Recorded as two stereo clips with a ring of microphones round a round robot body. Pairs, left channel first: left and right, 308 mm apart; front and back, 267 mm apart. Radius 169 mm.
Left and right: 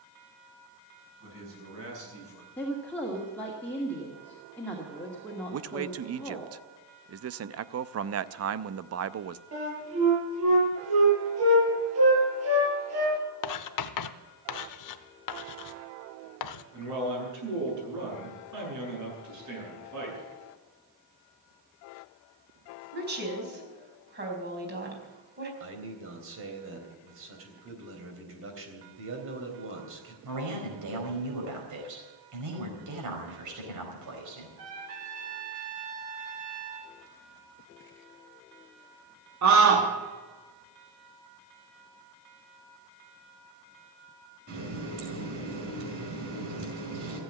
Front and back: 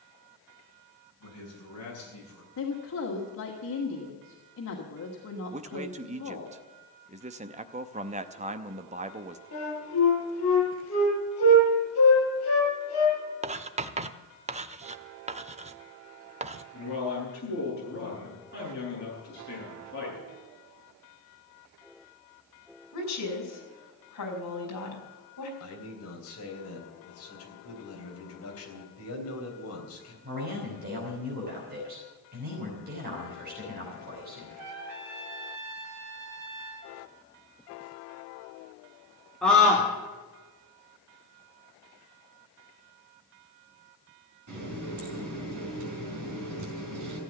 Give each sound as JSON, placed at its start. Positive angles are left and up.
{"t": 1.2, "sound": "a man speaking", "azimuth_deg": -40, "distance_m": 7.0}
{"t": 2.6, "sound": "a woman speaking", "azimuth_deg": 5, "distance_m": 2.0}
{"t": 5.5, "sound": "a man speaking", "azimuth_deg": -120, "distance_m": 0.6}
{"t": 9.5, "sound": "a flute", "azimuth_deg": -45, "distance_m": 8.5}
{"t": 13.4, "sound": "writing", "azimuth_deg": 115, "distance_m": 0.6}
{"t": 16.7, "sound": "a man speaking", "azimuth_deg": -60, "distance_m": 9.0}
{"t": 22.9, "sound": "a woman speaking", "azimuth_deg": -30, "distance_m": 5.0}
{"t": 25.6, "sound": "a man speaking", "azimuth_deg": -40, "distance_m": 3.5}
{"t": 30.2, "sound": "a man speaking", "azimuth_deg": -120, "distance_m": 4.5}
{"t": 34.6, "sound": "a trumpet", "azimuth_deg": -130, "distance_m": 5.0}
{"t": 39.4, "sound": "a scream", "azimuth_deg": -85, "distance_m": 1.9}
{"t": 44.5, "sound": "a running tap", "azimuth_deg": -145, "distance_m": 5.0}